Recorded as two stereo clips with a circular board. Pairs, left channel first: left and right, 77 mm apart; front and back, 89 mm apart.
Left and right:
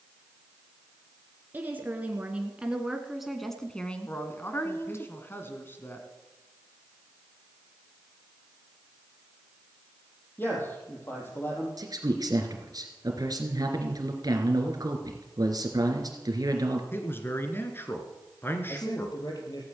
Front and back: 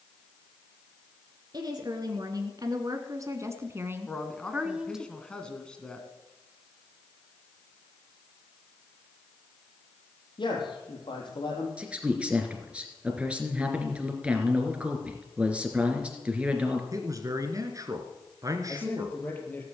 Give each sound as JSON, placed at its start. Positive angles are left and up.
{"t": 1.5, "sound": "a woman speaking", "azimuth_deg": -150, "distance_m": 1.9}
{"t": 4.1, "sound": "a man speaking", "azimuth_deg": 70, "distance_m": 1.8}
{"t": 10.4, "sound": "a man speaking", "azimuth_deg": 25, "distance_m": 5.0}
{"t": 11.8, "sound": "a man speaking", "azimuth_deg": -105, "distance_m": 2.5}
{"t": 16.9, "sound": "a man speaking", "azimuth_deg": 140, "distance_m": 2.0}
{"t": 18.7, "sound": "a man speaking", "azimuth_deg": 70, "distance_m": 4.0}